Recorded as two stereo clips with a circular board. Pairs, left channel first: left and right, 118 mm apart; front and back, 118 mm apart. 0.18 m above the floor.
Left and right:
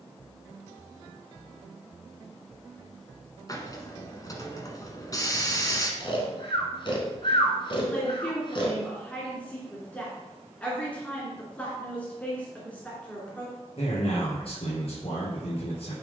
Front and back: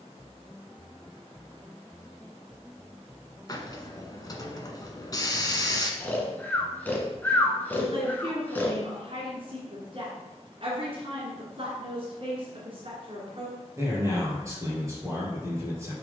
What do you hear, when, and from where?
3.5 s a hiss: 45° left, 1.1 m
6.0 s snoring: 70° left, 1.3 m
7.8 s a woman speaking: 165° left, 2.5 m
13.8 s a man speaking: 120° left, 3.5 m